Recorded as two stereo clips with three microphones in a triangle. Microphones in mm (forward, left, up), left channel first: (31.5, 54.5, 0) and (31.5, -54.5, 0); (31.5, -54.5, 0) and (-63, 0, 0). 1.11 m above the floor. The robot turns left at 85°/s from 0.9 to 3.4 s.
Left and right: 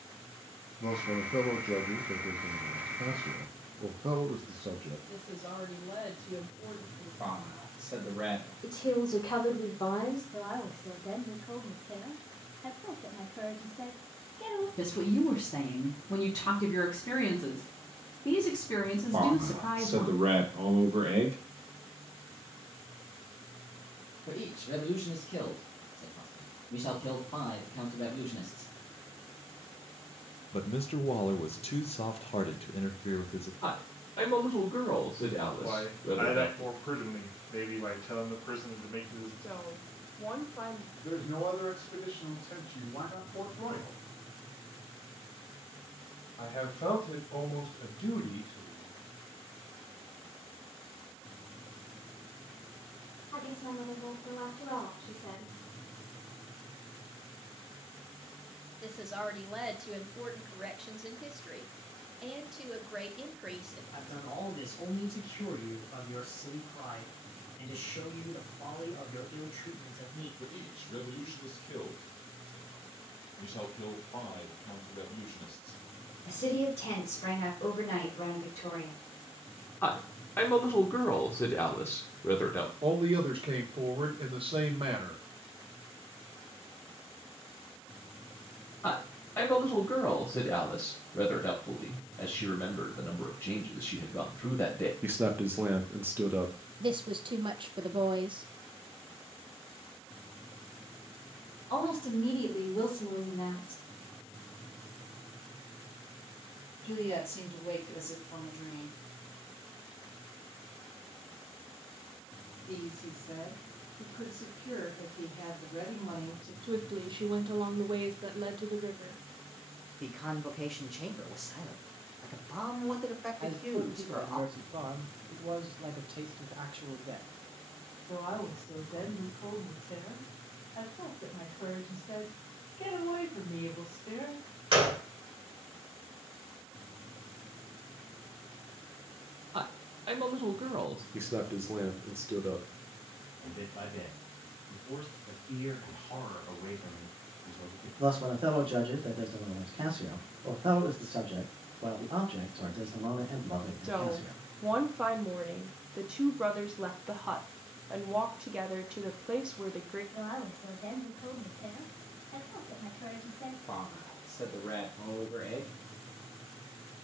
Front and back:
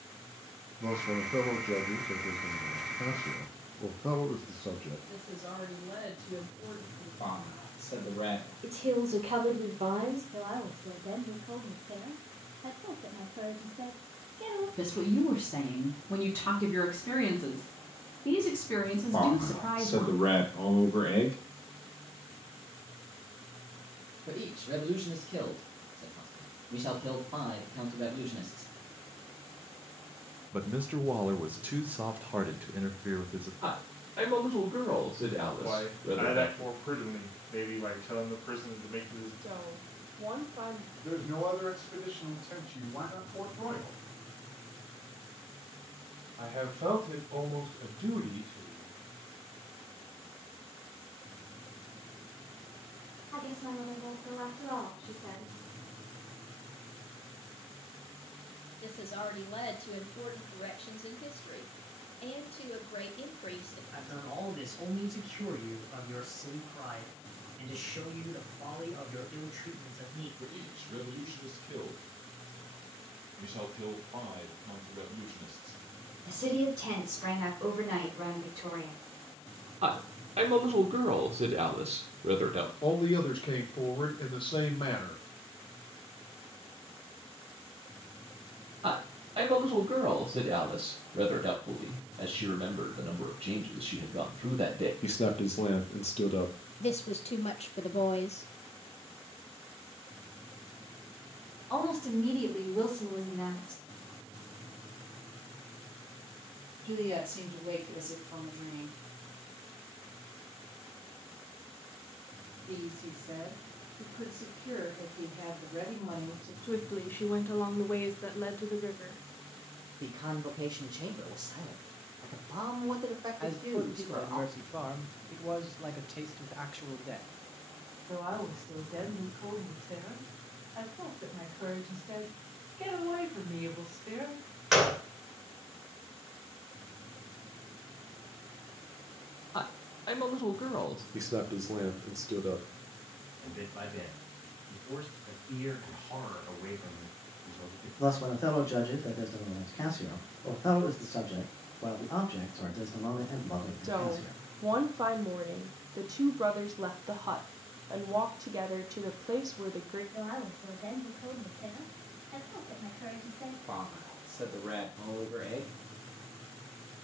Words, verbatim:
Most of my fellow judges have taken passive. Well, fellow is the subject. This has already led to important Fine, said the rat. Its hills are covered with vines. Well, I always thought Denver called me Sarah. I plucked at my furs and said, get off. Just what you were saying when you talked of your experiences. These experiences Fine, do surprise said one. the rat all over egg. For each revolutionist killed, said Humphrey, we shall kill five counter-revolutionists. But Mister Waller was too soft-hearted to interfere with his... I, I'm a little girl, said Alice. Why, I'd act more prudently, maybe by telling the prisoner to make his... So, one fine... If there's no other expedition will tempt you, why not Port Royal? I have felt it almost a duty to... I guess my mother won't go after all, she said. This has already led to important corrections in history, and to a great increase in... I've done all this only to cure you of your silly pride, and to show you the folly of your ill treatment of me. For each revolutionist killed, said Humphrey, we shall kill five counter-revolutionists. A city of tents sprang up overnight around Victoria. I, I'm a little girl, said Alice, rather doubtful. All the others came forward in the same manner. I, I'm a little girl, said Alice, rather doubtfully, as she remembered the number of changes she had gone through that day. He snapped his lamp and stood up. This was too much for the boys. Almost immediately, Wilson was announced. Juliet seemed to wake as if from a dream. These, he said, he could secure if he had the ready money to... Swiftly she went along the ways that led to the river. The convocation chamber was silent, like a bomb with an effective fuse. As for the people at Mercy Farm, it was like a taste of actual death. Though I was still dead and cold with terror, I plucked at my courage and said, get away from me, evil spirit. I, I'm a little girl. He snapped his lamp and stood up. And bit by bit, he forced the fear and horror away from him until he could... Thus, when Othello judges that Desdemona loves Cassio, Othello is the subject, while the objects are Desdemona and loving and so, Cassio. One fine morning, the two brothers left the hut and walked together to the place where the great... Though I was still dead with cold and terror, I plucked at my courage and said... Fine, said the rat all over egg.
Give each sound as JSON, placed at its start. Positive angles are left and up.
{"t": 0.8, "sound": "a man speaking", "azimuth_deg": 95, "distance_m": 0.5}
{"t": 5.1, "sound": "a woman speaking", "azimuth_deg": 80, "distance_m": 1.6}
{"t": 7.2, "sound": "a man speaking", "azimuth_deg": -15, "distance_m": 1.2}
{"t": 8.6, "sound": "a woman speaking", "azimuth_deg": 140, "distance_m": 0.8}
{"t": 10.3, "sound": "a woman speaking", "azimuth_deg": 175, "distance_m": 0.6}
{"t": 14.8, "sound": "a woman speaking", "azimuth_deg": 40, "distance_m": 1.1}
{"t": 19.1, "sound": "a man speaking", "azimuth_deg": -65, "distance_m": 1.1}
{"t": 24.3, "sound": "a man speaking", "azimuth_deg": 100, "distance_m": 1.2}
{"t": 30.5, "sound": "a man speaking", "azimuth_deg": 75, "distance_m": 0.6}
{"t": 33.6, "sound": "a man speaking", "azimuth_deg": 80, "distance_m": 2.0}
{"t": 35.6, "sound": "a man speaking", "azimuth_deg": 35, "distance_m": 1.5}
{"t": 39.4, "sound": "a woman speaking", "azimuth_deg": 160, "distance_m": 0.9}
{"t": 40.9, "sound": "a man speaking", "azimuth_deg": 70, "distance_m": 3.0}
{"t": 46.4, "sound": "a man speaking", "azimuth_deg": 115, "distance_m": 1.5}
{"t": 53.3, "sound": "a woman speaking", "azimuth_deg": 50, "distance_m": 1.4}
{"t": 58.8, "sound": "a woman speaking", "azimuth_deg": -5, "distance_m": 0.9}
{"t": 63.9, "sound": "a man speaking", "azimuth_deg": 70, "distance_m": 3.0}
{"t": 70.4, "sound": "a man speaking", "azimuth_deg": 115, "distance_m": 1.7}
{"t": 76.2, "sound": "a woman speaking", "azimuth_deg": 95, "distance_m": 2.5}
{"t": 79.8, "sound": "a man speaking", "azimuth_deg": 160, "distance_m": 0.6}
{"t": 82.8, "sound": "a man speaking", "azimuth_deg": -65, "distance_m": 1.0}
{"t": 88.8, "sound": "a man speaking", "azimuth_deg": 145, "distance_m": 1.1}
{"t": 95.0, "sound": "a man speaking", "azimuth_deg": -20, "distance_m": 0.8}
{"t": 96.8, "sound": "a woman speaking", "azimuth_deg": -45, "distance_m": 0.5}
{"t": 101.7, "sound": "a woman speaking", "azimuth_deg": 50, "distance_m": 1.4}
{"t": 106.8, "sound": "a woman speaking", "azimuth_deg": 110, "distance_m": 1.9}
{"t": 112.7, "sound": "a woman speaking", "azimuth_deg": 110, "distance_m": 2.5}
{"t": 116.6, "sound": "a woman speaking", "azimuth_deg": -95, "distance_m": 0.6}
{"t": 120.0, "sound": "a man speaking", "azimuth_deg": 180, "distance_m": 0.8}
{"t": 123.4, "sound": "a man speaking", "azimuth_deg": -120, "distance_m": 0.7}
{"t": 128.1, "sound": "a woman speaking", "azimuth_deg": 70, "distance_m": 2.5}
{"t": 134.7, "sound": "a gunshot", "azimuth_deg": -120, "distance_m": 1.0}
{"t": 139.5, "sound": "a man speaking", "azimuth_deg": -75, "distance_m": 0.5}
{"t": 141.1, "sound": "a man speaking", "azimuth_deg": -155, "distance_m": 0.7}
{"t": 143.4, "sound": "a man speaking", "azimuth_deg": 90, "distance_m": 2.0}
{"t": 148.0, "sound": "a man speaking", "azimuth_deg": -85, "distance_m": 1.1}
{"t": 153.8, "sound": "a woman speaking", "azimuth_deg": -165, "distance_m": 0.5}
{"t": 160.1, "sound": "a woman speaking", "azimuth_deg": 70, "distance_m": 2.0}
{"t": 163.7, "sound": "a man speaking", "azimuth_deg": 90, "distance_m": 0.7}